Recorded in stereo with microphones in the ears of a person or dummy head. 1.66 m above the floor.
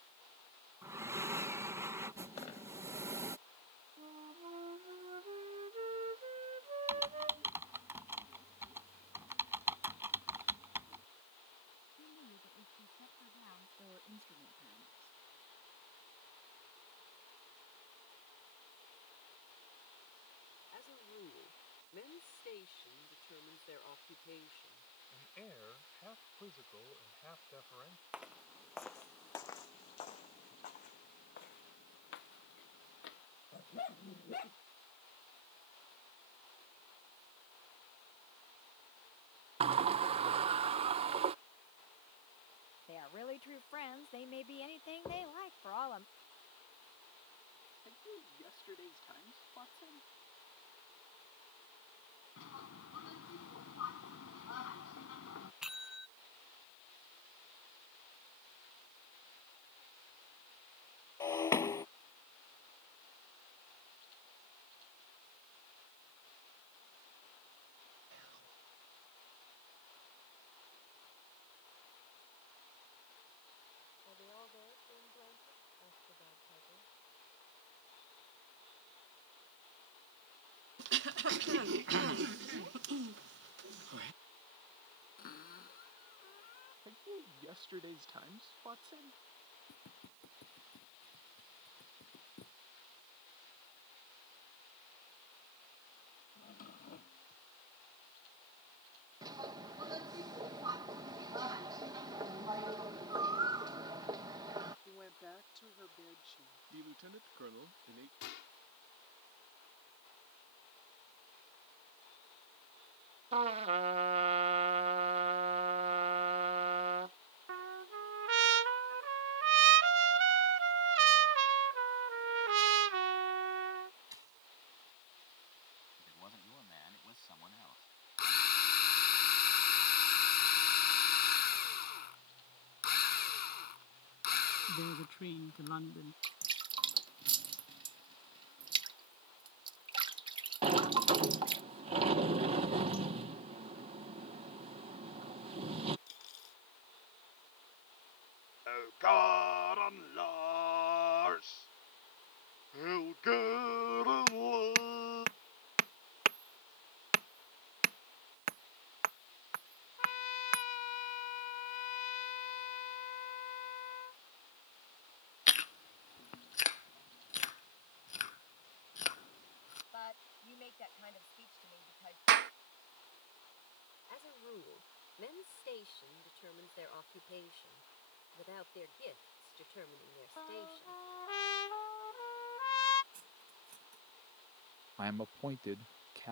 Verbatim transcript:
As a rule, men's station determines their occupation. An air, half quizzical and half deferential. They are really true friends. They may be anything they like for all of them. Had you yesterday's Times, Watson? Are they all there, same blanket? Asked the bagpiper. Had you yesterday's Times, Watson? She went back to her bed sheet. The lieutenant colonel in eight. Someone else. There's a train to London. Oh God, I'm Lars. Oh God, I'm Lars. You make that kind of speech to me because... As a rule, men's station determines their occupation, without their gifts determining their station. I am appointed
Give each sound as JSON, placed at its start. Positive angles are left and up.
{"t": 0.8, "sound": "breathing", "side_deg": -15}
{"t": 2.4, "sound": "a dropped coin", "side_deg": 30}
{"t": 4.0, "sound": "a flute", "side_deg": -35}
{"t": 6.9, "sound": "typing on a keyboard", "side_deg": -15}
{"t": 11.9, "sound": "a woman speaking", "side_deg": 85}
{"t": 13.8, "sound": "a woman speaking", "side_deg": -15}
{"t": 20.7, "sound": "a woman speaking", "side_deg": 60}
{"t": 25.1, "sound": "a man speaking", "side_deg": 5}
{"t": 28.1, "sound": "footsteps", "side_deg": -5}
{"t": 33.5, "sound": "a dog barking", "side_deg": 50}
{"t": 39.6, "sound": "a sliding door", "side_deg": -35}
{"t": 42.9, "sound": "a woman speaking", "side_deg": 40}
{"t": 45.0, "sound": "a thud", "side_deg": 20}
{"t": 47.9, "sound": "a man speaking", "side_deg": 25}
{"t": 52.4, "sound": "a bird", "side_deg": 85}
{"t": 55.6, "sound": "a bell", "side_deg": 0}
{"t": 61.2, "sound": "breaking glass", "side_deg": 20}
{"t": 68.1, "sound": "whispering", "side_deg": -70}
{"t": 74.0, "sound": "a woman speaking", "side_deg": 30}
{"t": 80.8, "sound": "throat clearing", "side_deg": -70}
{"t": 85.2, "sound": "a cupboard door", "side_deg": 55}
{"t": 86.8, "sound": "a man speaking", "side_deg": -25}
{"t": 89.7, "sound": "footsteps", "side_deg": 75}
{"t": 96.3, "sound": "a drawer", "side_deg": 50}
{"t": 99.2, "sound": "a bird", "side_deg": -25}
{"t": 104.8, "sound": "a woman speaking", "side_deg": 0}
{"t": 106.7, "sound": "a man speaking", "side_deg": -70}
{"t": 108.2, "sound": "a gunshot", "side_deg": 65}
{"t": 113.3, "sound": "a trumpet", "side_deg": -35}
{"t": 117.5, "sound": "a trumpet", "side_deg": -70}
{"t": 124.1, "sound": "a splash", "side_deg": -15}
{"t": 126.0, "sound": "a man speaking", "side_deg": 25}
{"t": 128.2, "sound": "a drill", "side_deg": 60}
{"t": 134.7, "sound": "a woman speaking", "side_deg": 75}
{"t": 136.2, "sound": "dripping", "side_deg": -30}
{"t": 140.6, "sound": "a sliding door", "side_deg": -35}
{"t": 146.1, "sound": "cutlery clinking", "side_deg": 45}
{"t": 148.7, "sound": "singing", "side_deg": 55}
{"t": 154.3, "sound": "hammering", "side_deg": -45}
{"t": 160.0, "sound": "a trumpet", "side_deg": 45}
{"t": 165.5, "sound": "chewing", "side_deg": 40}
{"t": 169.9, "sound": "a woman speaking", "side_deg": 50}
{"t": 172.3, "sound": "a clap", "side_deg": -60}
{"t": 174.1, "sound": "a woman speaking", "side_deg": 65}
{"t": 180.4, "sound": "a trumpet", "side_deg": 25}
{"t": 183.1, "sound": "cutlery clinking", "side_deg": -45}
{"t": 185.0, "sound": "a man speaking", "side_deg": -20}